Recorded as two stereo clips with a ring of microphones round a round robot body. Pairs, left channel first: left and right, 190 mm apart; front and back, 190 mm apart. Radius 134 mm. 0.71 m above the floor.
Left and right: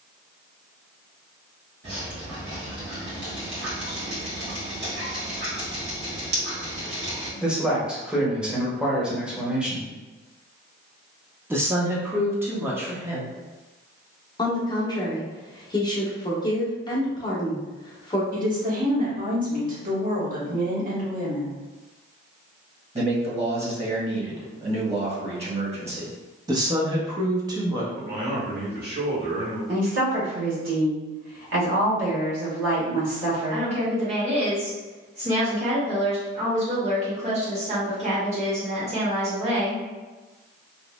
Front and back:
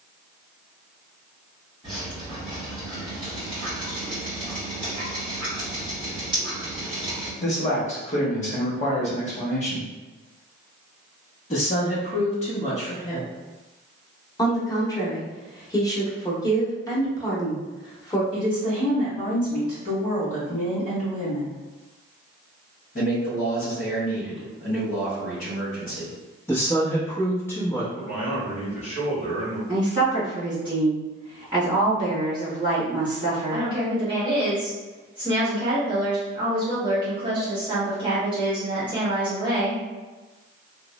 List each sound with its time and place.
1.8 s dripping: 110° right, 1.4 m
7.4 s a man speaking: 5° right, 1.0 m
11.5 s a woman speaking: 20° right, 0.7 m
14.4 s a woman speaking: 50° left, 0.9 m
18.3 s a woman speaking: 55° right, 1.6 m
22.9 s a man speaking: 40° right, 1.4 m
26.5 s a woman speaking: 55° right, 0.7 m
28.0 s a man speaking: 65° right, 1.7 m
29.7 s a woman speaking: 100° right, 1.6 m
33.5 s a woman speaking: 125° right, 0.9 m